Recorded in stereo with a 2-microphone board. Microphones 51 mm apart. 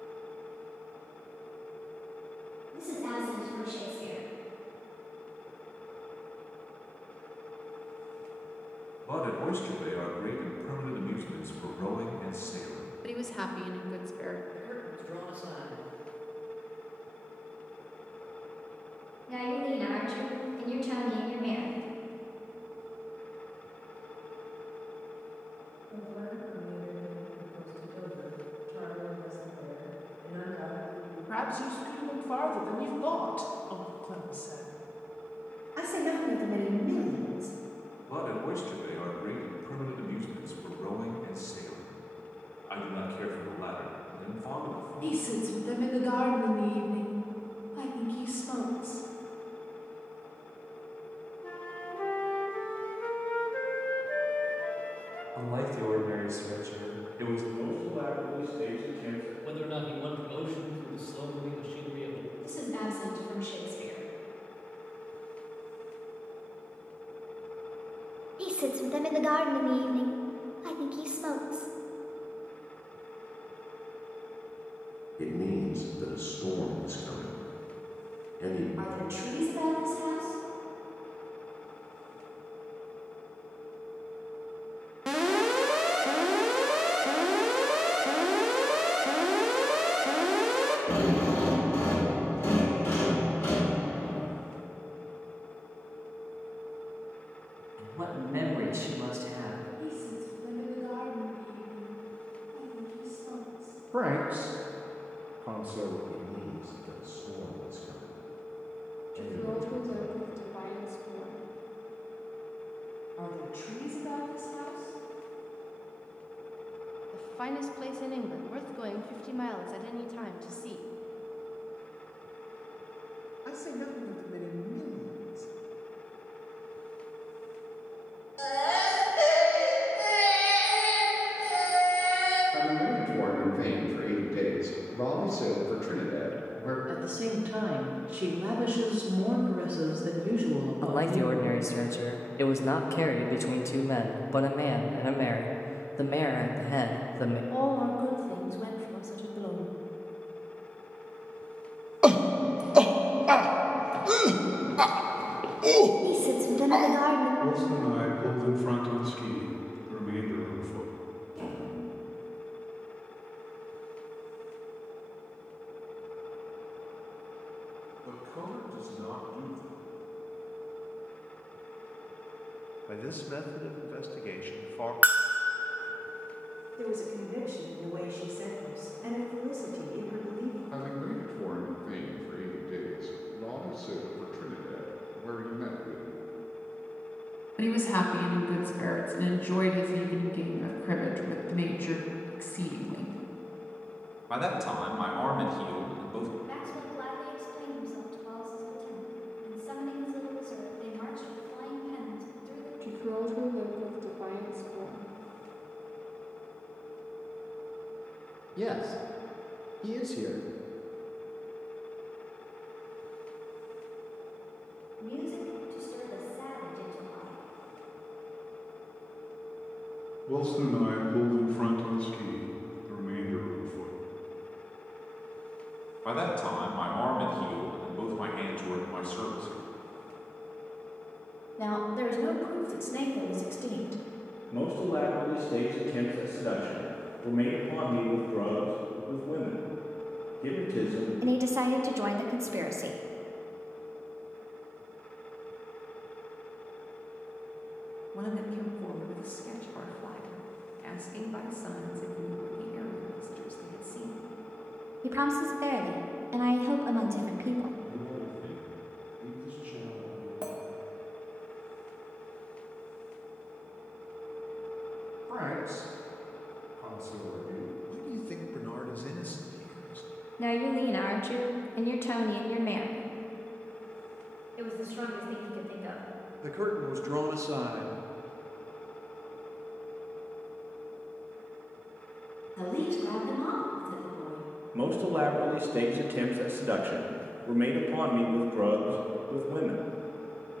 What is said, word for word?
This is absent from Shakespeare. Mud and Oyster Bay are great and permanent amusements for rowing and sailing. But he was happy and in good spirit. The curtain was drawn aside. Now you're Lena, aren't you? And you're Tommy and you're Mary. Perhaps you should look farther than you thought, Uncle Clement said. I say nothing of the many millions. Mud and Oyster Bay are great and permanent amusements for rowing and sailing. I do not care for the latter, and am fond of the He sits with them in the garden in the evening. I think he smokes. Unlike the ordinary stretcher, it was most elaborately staged attempts at whether or not he won promotion through the slow-moving machinery of it. This is absent from Shakespeare. He sits with them in the garden in the evening. I think he smokes. It means that a storm is coming. Any Are there trees about this house? What memories she must have. He sits with them in the garden in the evening. I think he smokes. Pranks. Also, it means that a storm is coming. To flow through the earth with divine scorn. Are there trees about this house? The finest place in England, worth going fifty miles at any time to see. I say nothing of the many millions. I've been waiting for her in vain for eight days. Raleigh sailed for Trinidad, where at the same time, she lavishes more caresses than usual. Unlike the ordinary stretcher, it was not carried between two men, but a man and a mare. The mare at the head, the ma- All our good things went from such a blow. He sits with them in the garden. Wilson and I pulled in front on ski, the remainder on foot. But color does not do that. By this method of investigation, far there was a conviction in the way she said this, and a felicity in her belief. Having waited for him in vain for eight days, Raleigh sailed for Trinidad, where he met with him. But he was happy and in good spirits, and enjoyed his evening game of cribbage with nature exceedingly. By that time, my arm had healed, and both Maxwell gladly explained himself to Wallace's lieutenant, and summoning his little reserve, they marched with flying pennant through the... She curled her lip with defiant scorn. Yes, he is here. Music to stir the savage into life. Wilson and I pulled in front on ski, the remainder on foot. By that time, my arm had healed, and both my hands were at my service. Now, there is no proof that Snapehill is extinct. Most elaborately staged attempts at seduction were made upon me with drugs, with women, hypnotism, and he decided to join the conspiracy. One of them came forward with a sketch of our flag, asking by signs if we were the alien visitors they had seen. He promises fairly, and I hope among different people. Franks. Why do you think Bernard is innocent here? Now you're Lena, aren't you? And you're Tony, and you're Mary. It was the strongest thing he could think of. The curtain was drawn aside. Elise grabbed them off, said the boy. Most elaborately staged attempts at seduction were made upon me with drugs, with women.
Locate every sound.
2.7 s a woman speaking: 5° right (ahead or behind), 2.5 m
9.1 s a man speaking: 55° left (ahead or behind), 1.3 m
13.0 s a woman speaking: 5° left (ahead or behind), 0.7 m
14.5 s a man speaking: 30° right (ahead or behind), 1.9 m
19.3 s a woman speaking: 10° left (ahead or behind), 2.5 m
25.9 s a woman speaking: 75° right (ahead or behind), 2.5 m
31.3 s a woman speaking: 35° left (ahead or behind), 1.2 m
35.8 s a woman speaking: 70° right (ahead or behind), 1.8 m
38.1 s a man speaking: 80° left, 1.3 m
45.0 s a woman speaking: 45° left (ahead or behind), 1.5 m
51.4 s a flute: 30° left (ahead or behind), 0.6 m
55.4 s a man speaking: 80° right, 1.4 m
57.5 s a man speaking: 30° right (ahead or behind), 2 m
59.4 s a man speaking: 25° left (ahead or behind), 1.5 m
62.4 s a woman speaking: 70° left (ahead or behind), 2 m
68.4 s a woman speaking: 25° right (ahead or behind), 0.7 m
75.2 s a man speaking: 60° left (ahead or behind), 1.9 m
78.8 s a woman speaking: 60° right (ahead or behind), 2.5 m
85.1 s an alarm: 5° right (ahead or behind), 0.7 m
90.9 s a drill: 60° left (ahead or behind), 2 m
97.8 s a man speaking: 65° right (ahead or behind), 1.3 m
99.8 s a woman speaking: 80° right, 1.3 m
103.9 s a man speaking: 30° right (ahead or behind), 0.6 m
106.1 s a man speaking: 65° right (ahead or behind), 1.0 m
109.2 s a woman speaking: 65° left (ahead or behind), 1.1 m
113.2 s a woman speaking: 50° left (ahead or behind), 1.3 m
117.1 s a woman speaking: 20° left (ahead or behind), 0.6 m
123.5 s a woman speaking: 75° left (ahead or behind), 0.9 m
128.4 s a baby crying: 55° left (ahead or behind), 2.5 m
132.5 s a man speaking: 80° left, 1.2 m
136.9 s a woman speaking: 40° right (ahead or behind), 0.7 m
140.8 s a man speaking: 70° left (ahead or behind), 0.6 m
147.5 s a woman speaking: 65° left (ahead or behind), 1.0 m
152.0 s a shout: 15° right (ahead or behind), 0.6 m
156.0 s a woman speaking: 60° right (ahead or behind), 0.9 m
157.4 s a man speaking: 5° left (ahead or behind), 1.6 m
161.3 s a thud: centre (ahead or behind), 2.5 m
168.1 s a man speaking: 75° right (ahead or behind), 1.8 m
172.9 s a man speaking: 40° left (ahead or behind), 0.7 m
175.0 s a bell: 35° right (ahead or behind), 0.5 m
176.8 s a woman speaking: 85° right, 0.9 m
180.7 s a man speaking: 15° left (ahead or behind), 0.8 m
187.6 s a woman speaking: 45° left (ahead or behind), 1.2 m
194.3 s a man speaking: 5° right (ahead or behind), 1.0 m
196.4 s a woman speaking: 25° left (ahead or behind), 2 m
202.8 s a woman speaking: 60° right (ahead or behind), 0.5 m
208.6 s a man speaking: 10° left (ahead or behind), 0.7 m
215.0 s a woman speaking: 50° left (ahead or behind), 1.2 m
220.3 s a man speaking: 25° left (ahead or behind), 1.3 m
226.1 s a man speaking: 30° left (ahead or behind), 1.3 m
231.6 s a woman speaking: 55° left (ahead or behind), 1.1 m
234.5 s a man speaking: 85° left, 1.0 m
241.2 s a woman speaking: 70° right (ahead or behind), 0.7 m
248.1 s a woman speaking: 35° left (ahead or behind), 1.1 m
255.0 s a woman speaking: 60° right (ahead or behind), 0.7 m
257.9 s a man speaking: 25° right (ahead or behind), 1.8 m
260.4 s a clink: 15° right (ahead or behind), 0.9 m
265.3 s a man speaking: 80° right, 1.6 m
267.9 s a man speaking: 35° left (ahead or behind), 0.9 m
270.4 s a woman speaking: 55° left (ahead or behind), 0.7 m
274.6 s a woman speaking: 50° right (ahead or behind), 1.5 m
276.4 s a man speaking: 80° right, 0.7 m
282.6 s a woman speaking: 55° left (ahead or behind), 1.6 m
284.7 s a man speaking: 45° right (ahead or behind), 0.9 m